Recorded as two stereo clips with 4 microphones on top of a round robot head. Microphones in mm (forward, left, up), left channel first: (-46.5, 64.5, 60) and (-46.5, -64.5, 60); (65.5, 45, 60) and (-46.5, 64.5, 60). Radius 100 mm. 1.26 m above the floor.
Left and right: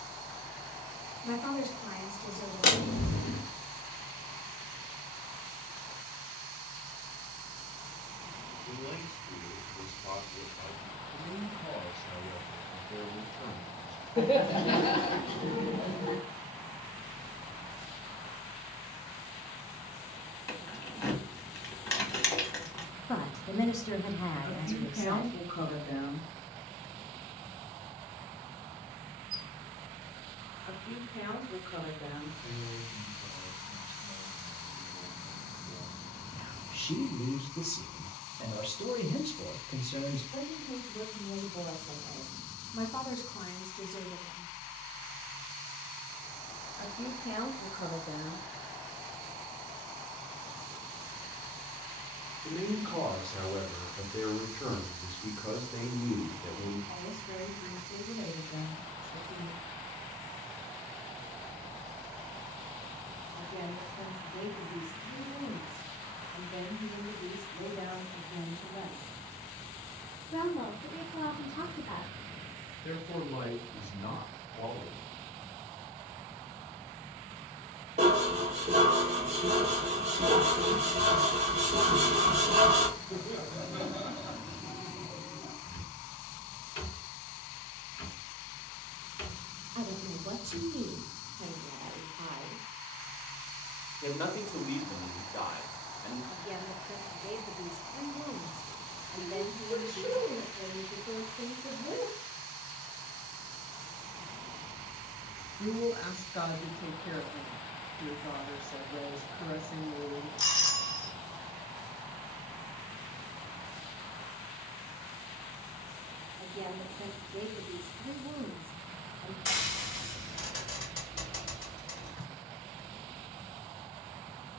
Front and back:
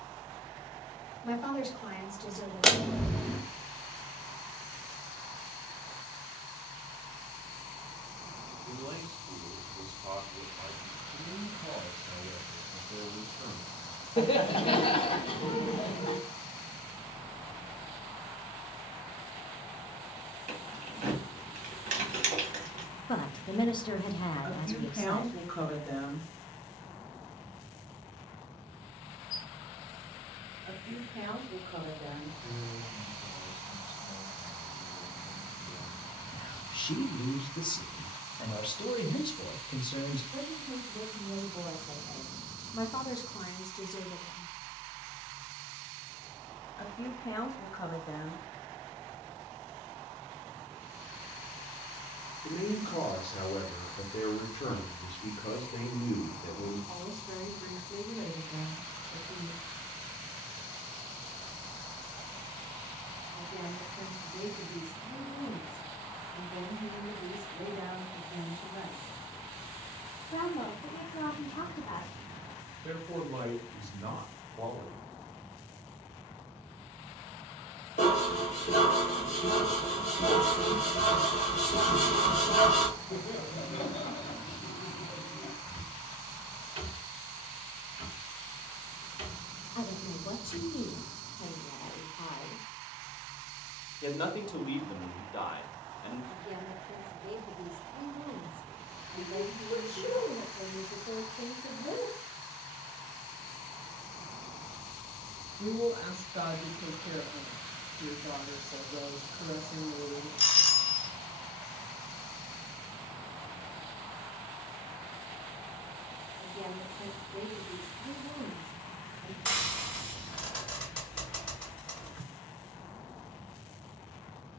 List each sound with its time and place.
1.2 s a woman speaking: 75° left, 2.0 m
2.6 s a door slam: 75° left, 0.6 m
8.7 s a man speaking: 115° left, 1.1 m
11.1 s a man speaking: 130° left, 1.4 m
14.2 s laughter: 35° left, 0.6 m
20.5 s keys jangling: 160° left, 1.0 m
23.1 s a woman speaking: 30° left, 0.6 m
24.4 s a woman speaking: 75° left, 1.1 m
29.3 s a squeak: 30° right, 0.5 m
30.6 s a woman speaking: 145° left, 1.9 m
32.4 s a man speaking: 95° left, 1.3 m
36.3 s a man speaking: 40° left, 0.8 m
40.3 s a woman speaking: 115° left, 1.8 m
42.7 s a woman speaking: 40° left, 0.6 m
46.8 s a woman speaking: 55° left, 0.7 m
52.4 s a man speaking: 10° left, 0.9 m
56.9 s a woman speaking: 90° left, 1.5 m
63.3 s a woman speaking: 95° left, 1.4 m
70.3 s a woman speaking: 45° left, 0.7 m
72.8 s a man speaking: 105° left, 1.3 m
78.0 s dishes clattering: 45° right, 0.5 m
83.1 s laughter: 15° left, 0.6 m
85.6 s a cupboard door: 135° left, 1.9 m
89.8 s a woman speaking: 50° right, 0.6 m
94.0 s a man speaking: 25° left, 0.9 m
96.3 s a woman speaking: 175° right, 0.6 m
99.2 s a woman speaking: 5° right, 0.7 m
105.6 s a woman speaking: 135° left, 1.5 m
110.4 s a doorbell: 30° left, 0.7 m
116.4 s a woman speaking: 125° right, 0.7 m
119.5 s frying: 70° left, 2.5 m